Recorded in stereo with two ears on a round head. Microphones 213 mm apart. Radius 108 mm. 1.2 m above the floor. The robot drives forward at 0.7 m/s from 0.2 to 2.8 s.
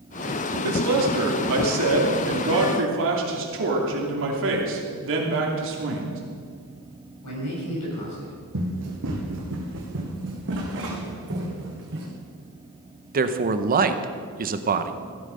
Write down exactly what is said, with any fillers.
It's Lester, I said, and Godfrey flashed his torch into my face, then back to Swain's. When making a deposit. Therefore, light is a body.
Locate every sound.
0.6 s a man speaking: 85° right, 2 m; by 6.2 s 60° right (ahead or behind), 2.5 m
7.2 s a man speaking: 90° left, 6.5 m
8.5 s running footsteps: 55° right (ahead or behind), 2.5 m; by 12.1 s 45° right (ahead or behind), 4 m
13.1 s a man speaking: 40° right (ahead or behind), 0.9 m